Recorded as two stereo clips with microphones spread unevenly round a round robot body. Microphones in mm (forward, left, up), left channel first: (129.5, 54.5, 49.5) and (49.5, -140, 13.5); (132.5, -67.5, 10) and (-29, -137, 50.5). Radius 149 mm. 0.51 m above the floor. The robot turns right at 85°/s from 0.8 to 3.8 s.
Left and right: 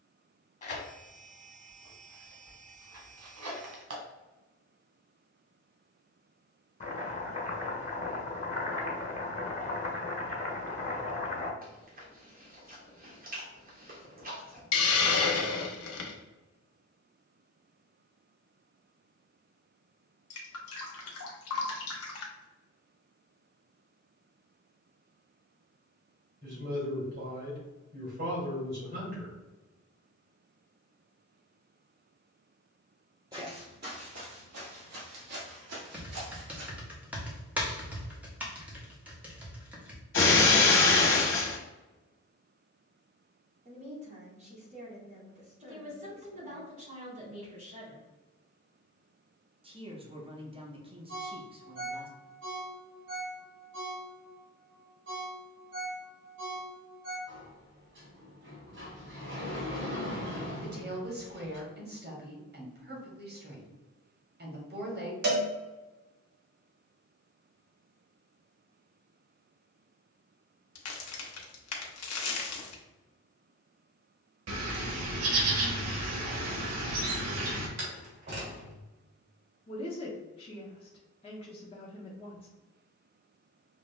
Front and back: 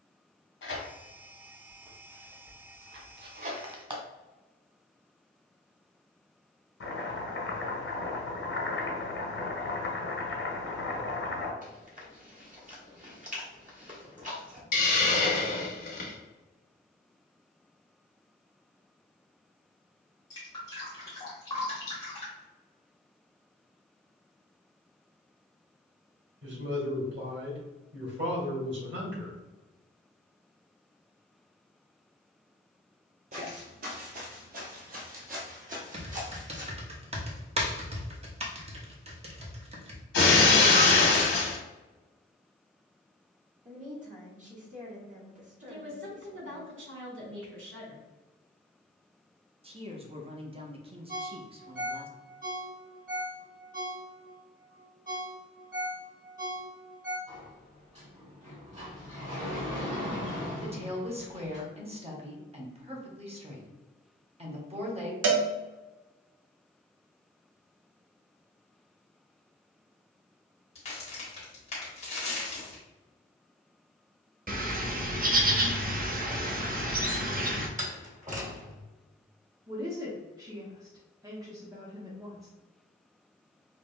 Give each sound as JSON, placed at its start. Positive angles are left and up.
{"t": 0.6, "sound": "tearing paper", "azimuth_deg": 10, "distance_m": 1.4}
{"t": 6.8, "sound": "chopping", "azimuth_deg": 15, "distance_m": 1.2}
{"t": 11.6, "sound": "chewing", "azimuth_deg": -115, "distance_m": 1.5}
{"t": 14.7, "sound": "a hiss", "azimuth_deg": 60, "distance_m": 0.8}
{"t": 20.3, "sound": "dripping", "azimuth_deg": 95, "distance_m": 0.7}
{"t": 26.4, "sound": "a man speaking", "azimuth_deg": -150, "distance_m": 1.8}
{"t": 33.3, "sound": "footsteps", "azimuth_deg": 165, "distance_m": 0.8}
{"t": 35.9, "sound": "typing on a keyboard", "azimuth_deg": -150, "distance_m": 0.9}
{"t": 40.1, "sound": "breaking glass", "azimuth_deg": 40, "distance_m": 1.1}
{"t": 43.6, "sound": "a woman speaking", "azimuth_deg": -120, "distance_m": 1.6}
{"t": 45.6, "sound": "a woman speaking", "azimuth_deg": -170, "distance_m": 1.4}
{"t": 49.6, "sound": "a man speaking", "azimuth_deg": -100, "distance_m": 0.8}
{"t": 51.1, "sound": "a ringtone", "azimuth_deg": -105, "distance_m": 1.9}
{"t": 57.3, "sound": "a sliding door", "azimuth_deg": -105, "distance_m": 1.8}
{"t": 60.6, "sound": "a woman speaking", "azimuth_deg": -95, "distance_m": 1.5}
{"t": 65.2, "sound": "a cowbell", "azimuth_deg": -150, "distance_m": 0.6}
{"t": 70.8, "sound": "a crack", "azimuth_deg": 85, "distance_m": 0.8}
{"t": 74.5, "sound": "a bird", "azimuth_deg": -115, "distance_m": 0.9}
{"t": 77.8, "sound": "a door slam", "azimuth_deg": -110, "distance_m": 1.5}
{"t": 79.7, "sound": "a woman speaking", "azimuth_deg": 125, "distance_m": 0.7}